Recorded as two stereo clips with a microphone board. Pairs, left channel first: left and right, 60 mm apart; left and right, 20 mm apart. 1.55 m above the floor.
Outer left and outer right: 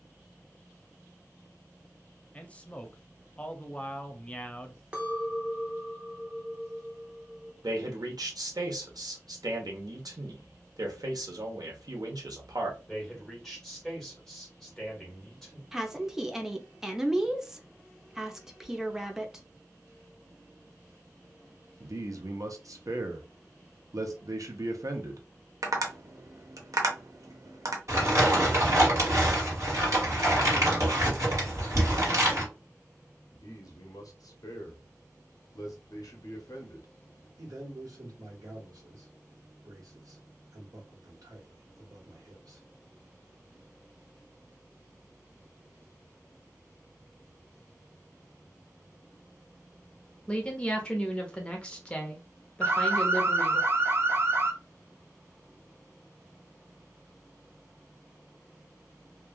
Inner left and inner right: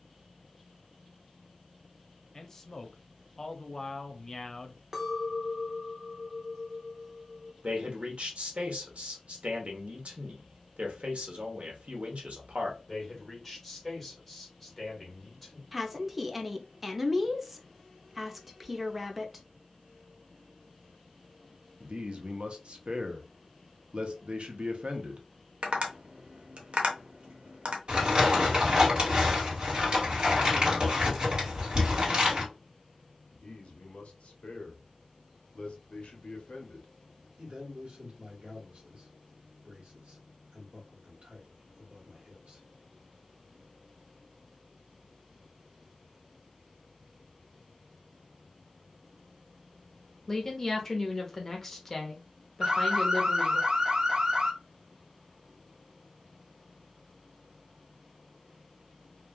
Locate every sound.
2.3 s a man speaking: 20° left (ahead or behind), 0.5 m
4.9 s a clink: 20° right (ahead or behind), 0.7 m
7.6 s a man speaking: 80° right, 0.9 m
12.9 s a man speaking: 5° left (ahead or behind), 1.5 m
15.7 s a woman speaking: 10° right (ahead or behind), 0.5 m
21.8 s a man speaking: 60° right (ahead or behind), 0.7 m
25.6 s tapping: 65° right (ahead or behind), 0.6 m
27.9 s crumpling: 55° right (ahead or behind), 1.9 m
33.3 s a man speaking: 75° left (ahead or behind), 1.0 m
37.4 s a man speaking: 70° right (ahead or behind), 1.4 m
50.3 s a woman speaking: 15° left (ahead or behind), 0.8 m
52.6 s an alarm: 40° right (ahead or behind), 0.5 m